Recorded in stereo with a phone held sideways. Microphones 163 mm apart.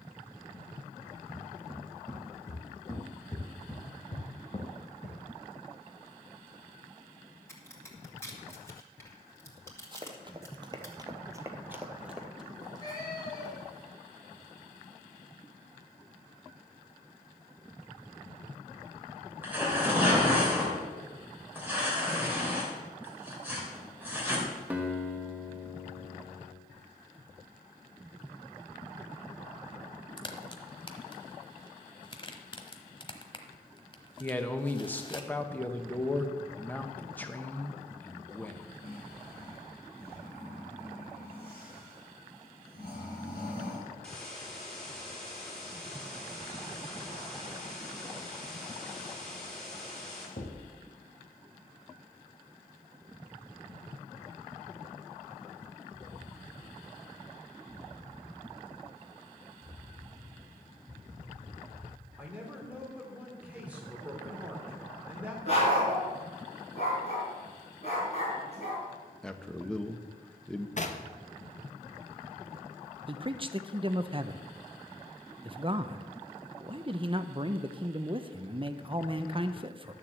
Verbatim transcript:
He had only to step out the other door, mount the train, and went. I never know but one case of a broken heart, and that after a little, it... He preached the kingdom of heaven. If God, why did he not bring the kingdom with him and make all mankind fit for it?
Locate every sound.
1.1 s footsteps: 15° left (ahead or behind), 4.5 m; by 5.3 s 45° left (ahead or behind), 2.5 m
7.5 s a crack: 15° left (ahead or behind), 2 m
9.9 s running footsteps: 30° right (ahead or behind), 1.5 m; by 12.4 s 5° right (ahead or behind), 1.5 m
12.5 s a cat meowing: 25° left (ahead or behind), 3 m
19.4 s tearing paper: 10° right (ahead or behind), 3 m
24.7 s a guitar: 10° right (ahead or behind), 1.3 m
30.2 s a crack: 30° left (ahead or behind), 1.0 m
34.2 s a man speaking: 10° left (ahead or behind), 1.0 m
38.8 s snoring: 75° left (ahead or behind), 6.5 m
44.0 s a hiss: 10° left (ahead or behind), 5 m
50.4 s a thud: 60° left (ahead or behind), 2 m
55.9 s an explosion: 20° right (ahead or behind), 2.0 m
62.2 s a man speaking: 10° right (ahead or behind), 2.5 m
65.5 s a dog barking: 40° left (ahead or behind), 4.5 m
69.2 s a man speaking: 5° left (ahead or behind), 0.9 m
70.8 s knocking: 50° left (ahead or behind), 0.9 m
73.1 s a man speaking: 35° right (ahead or behind), 0.6 m